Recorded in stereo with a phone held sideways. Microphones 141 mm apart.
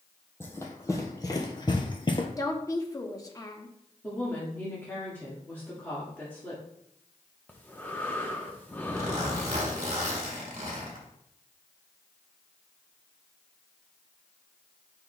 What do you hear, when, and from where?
0.4 s running footsteps: 15° left (ahead or behind), 1.5 m; by 2.3 s 35° left (ahead or behind), 1.1 m
2.4 s a woman speaking: 25° left (ahead or behind), 0.9 m
4.0 s a woman speaking: 15° left (ahead or behind), 1.7 m
7.5 s breathing: 15° left (ahead or behind), 0.9 m
8.9 s a zipper: 50° right (ahead or behind), 1.9 m